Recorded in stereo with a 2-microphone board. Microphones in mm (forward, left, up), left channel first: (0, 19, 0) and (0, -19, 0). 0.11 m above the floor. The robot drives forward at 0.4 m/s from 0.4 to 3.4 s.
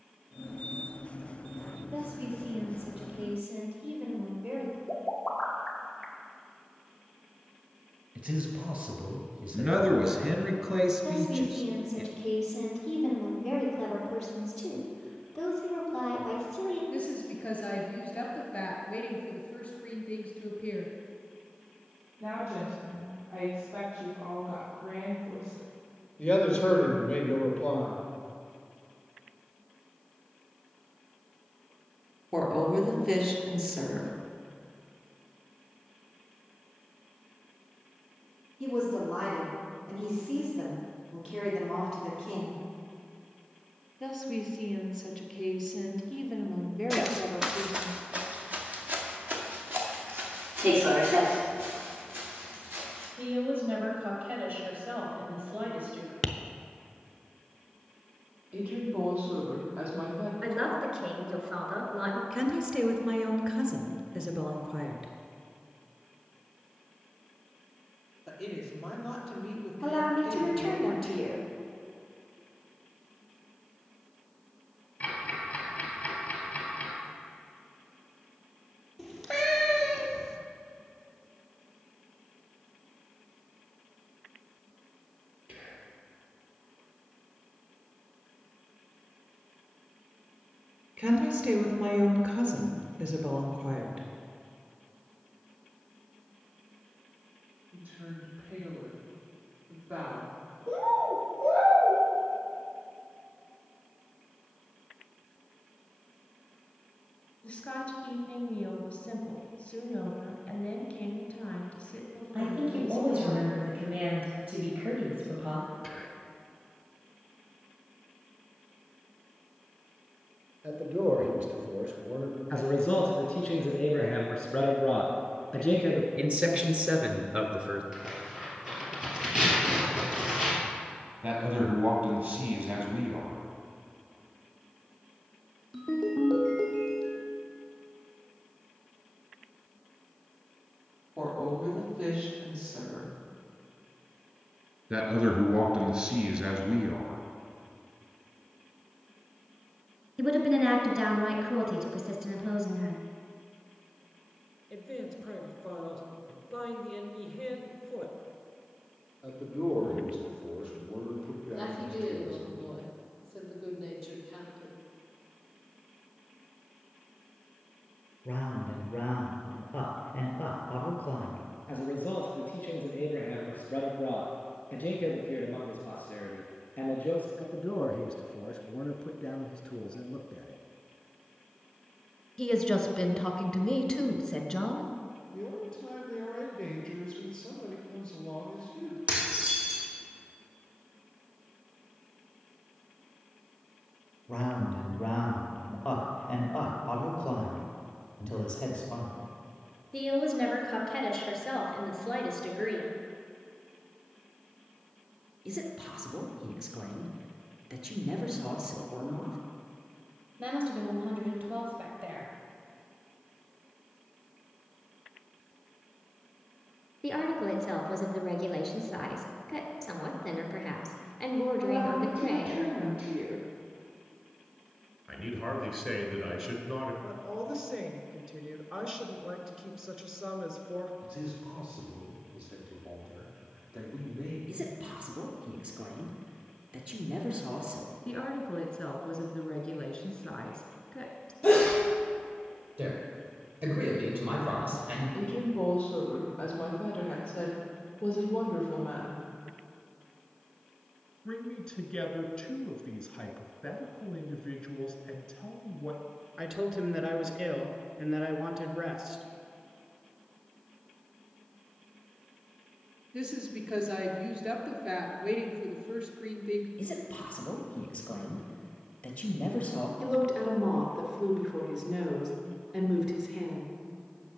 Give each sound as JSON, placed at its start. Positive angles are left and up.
{"t": 1.9, "sound": "a woman speaking", "side_deg": -55, "distance_m": 3.0}
{"t": 4.9, "sound": "a pop", "side_deg": -10, "distance_m": 1.4}
{"t": 8.2, "sound": "a man speaking", "side_deg": -45, "distance_m": 2.0}
{"t": 9.5, "sound": "a man speaking", "side_deg": -25, "distance_m": 1.4}
{"t": 11.0, "sound": "a woman speaking", "side_deg": 0, "distance_m": 3.0}
{"t": 16.9, "sound": "a woman speaking", "side_deg": 35, "distance_m": 1.7}
{"t": 22.2, "sound": "a woman speaking", "side_deg": -60, "distance_m": 3.5}
{"t": 26.2, "sound": "a man speaking", "side_deg": 20, "distance_m": 2.5}
{"t": 32.3, "sound": "a woman speaking", "side_deg": -15, "distance_m": 2.0}
{"t": 38.6, "sound": "a woman speaking", "side_deg": -20, "distance_m": 3.5}
{"t": 44.0, "sound": "a woman speaking", "side_deg": 0, "distance_m": 1.8}
{"t": 46.9, "sound": "footsteps", "side_deg": 0, "distance_m": 1.3}
{"t": 53.2, "sound": "a woman speaking", "side_deg": -60, "distance_m": 3.0}
{"t": 56.2, "sound": "tapping", "side_deg": 5, "distance_m": 0.6}
{"t": 58.5, "sound": "a woman speaking", "side_deg": -45, "distance_m": 4.0}
{"t": 60.4, "sound": "a man speaking", "side_deg": -25, "distance_m": 1.9}
{"t": 62.3, "sound": "a woman speaking", "side_deg": -20, "distance_m": 1.3}
{"t": 68.3, "sound": "a woman speaking", "side_deg": -5, "distance_m": 3.0}
{"t": 69.8, "sound": "a woman speaking", "side_deg": 5, "distance_m": 3.0}
{"t": 75.0, "sound": "ticking", "side_deg": 35, "distance_m": 2.5}
{"t": 79.0, "sound": "a cat meowing", "side_deg": -5, "distance_m": 1.3}
{"t": 85.5, "sound": "whispering", "side_deg": -55, "distance_m": 3.0}
{"t": 91.0, "sound": "a woman speaking", "side_deg": -50, "distance_m": 2.0}
{"t": 97.7, "sound": "a woman speaking", "side_deg": -50, "distance_m": 4.0}
{"t": 100.7, "sound": "a bird", "side_deg": -25, "distance_m": 4.0}
{"t": 107.4, "sound": "a woman speaking", "side_deg": 30, "distance_m": 2.0}
{"t": 112.3, "sound": "a woman speaking", "side_deg": -60, "distance_m": 2.5}
{"t": 115.8, "sound": "whispering", "side_deg": -5, "distance_m": 1.5}
{"t": 120.6, "sound": "a man speaking", "side_deg": -50, "distance_m": 1.7}
{"t": 122.5, "sound": "a man speaking", "side_deg": 20, "distance_m": 1.6}
{"t": 126.2, "sound": "a man speaking", "side_deg": -35, "distance_m": 1.4}
{"t": 127.9, "sound": "tearing paper", "side_deg": -15, "distance_m": 3.0}
{"t": 131.2, "sound": "a man speaking", "side_deg": -55, "distance_m": 2.5}
{"t": 135.7, "sound": "a ringtone", "side_deg": 5, "distance_m": 1.7}
{"t": 141.2, "sound": "a woman speaking", "side_deg": -30, "distance_m": 4.0}
{"t": 144.9, "sound": "a man speaking", "side_deg": -30, "distance_m": 1.8}
{"t": 150.2, "sound": "a woman speaking", "side_deg": -25, "distance_m": 1.1}
{"t": 154.7, "sound": "a man speaking", "side_deg": 0, "distance_m": 1.6}
{"t": 159.2, "sound": "a man speaking", "side_deg": -25, "distance_m": 3.5}
{"t": 161.5, "sound": "a woman speaking", "side_deg": -15, "distance_m": 4.0}
{"t": 168.2, "sound": "a man speaking", "side_deg": 50, "distance_m": 2.5}
{"t": 171.7, "sound": "a man speaking", "side_deg": 50, "distance_m": 2.0}
{"t": 177.4, "sound": "a man speaking", "side_deg": 20, "distance_m": 1.1}
{"t": 182.4, "sound": "a woman speaking", "side_deg": 15, "distance_m": 1.1}
{"t": 185.3, "sound": "a man speaking", "side_deg": 20, "distance_m": 1.9}
{"t": 189.1, "sound": "dishes clattering", "side_deg": -35, "distance_m": 3.0}
{"t": 194.3, "sound": "a man speaking", "side_deg": 25, "distance_m": 2.5}
{"t": 199.9, "sound": "a woman speaking", "side_deg": 0, "distance_m": 1.9}
{"t": 205.4, "sound": "a man speaking", "side_deg": -15, "distance_m": 1.8}
{"t": 210.4, "sound": "a woman speaking", "side_deg": -60, "distance_m": 2.5}
{"t": 217.0, "sound": "a woman speaking", "side_deg": 5, "distance_m": 1.5}
{"t": 221.6, "sound": "a woman speaking", "side_deg": -40, "distance_m": 2.0}
{"t": 225.1, "sound": "a man speaking", "side_deg": -15, "distance_m": 1.7}
{"t": 227.0, "sound": "a woman speaking", "side_deg": -20, "distance_m": 1.3}
{"t": 231.0, "sound": "a man speaking", "side_deg": -35, "distance_m": 3.5}
{"t": 234.5, "sound": "a man speaking", "side_deg": -35, "distance_m": 1.7}
{"t": 238.1, "sound": "a woman speaking", "side_deg": 25, "distance_m": 1.5}
{"t": 241.4, "sound": "a sneeze", "side_deg": 15, "distance_m": 2.0}
{"t": 242.8, "sound": "a man speaking", "side_deg": -60, "distance_m": 3.0}
{"t": 245.1, "sound": "a woman speaking", "side_deg": 20, "distance_m": 2.5}
{"t": 251.2, "sound": "a man speaking", "side_deg": 20, "distance_m": 1.1}
{"t": 256.4, "sound": "a man speaking", "side_deg": -20, "distance_m": 1.1}
{"t": 263.1, "sound": "a woman speaking", "side_deg": -25, "distance_m": 1.6}
{"t": 266.8, "sound": "a man speaking", "side_deg": 30, "distance_m": 2.0}
{"t": 270.0, "sound": "a woman speaking", "side_deg": -15, "distance_m": 2.0}